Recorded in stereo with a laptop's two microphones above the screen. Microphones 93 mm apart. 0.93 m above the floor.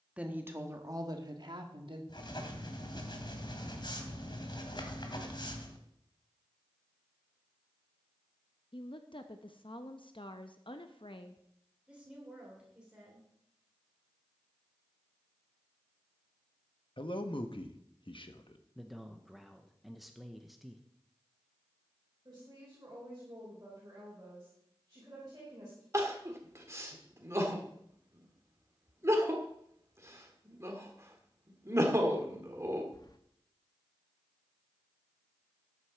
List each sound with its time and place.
0.2 s a woman speaking: 15° right (ahead or behind), 1.2 m; by 2.0 s 65° right (ahead or behind), 1.9 m
2.1 s writing: 55° left (ahead or behind), 1.8 m
8.7 s a woman speaking: 60° left (ahead or behind), 0.7 m
11.9 s a woman speaking: 15° right (ahead or behind), 3 m
17.0 s a man speaking: 60° left (ahead or behind), 1.1 m
18.8 s a man speaking: centre (ahead or behind), 0.8 m
22.2 s a woman speaking: 35° right (ahead or behind), 4 m
25.9 s crying: 30° right (ahead or behind), 1.4 m
32.9 s keys jangling: 45° left (ahead or behind), 1.0 m